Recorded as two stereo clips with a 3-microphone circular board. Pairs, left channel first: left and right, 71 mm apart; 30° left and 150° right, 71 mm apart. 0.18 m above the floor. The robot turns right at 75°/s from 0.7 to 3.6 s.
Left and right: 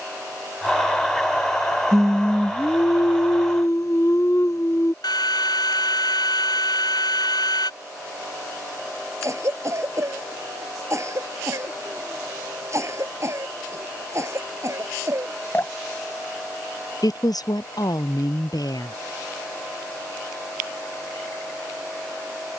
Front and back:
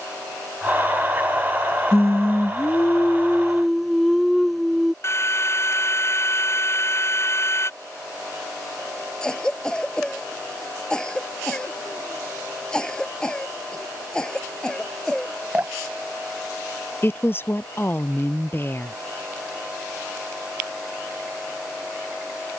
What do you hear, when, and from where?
1.9 s singing: 5° right; by 4.9 s 125° left
5.0 s a drill: 80° left
9.2 s a cough: 50° right
15.5 s dripping: 145° left
17.0 s a woman speaking: 80° left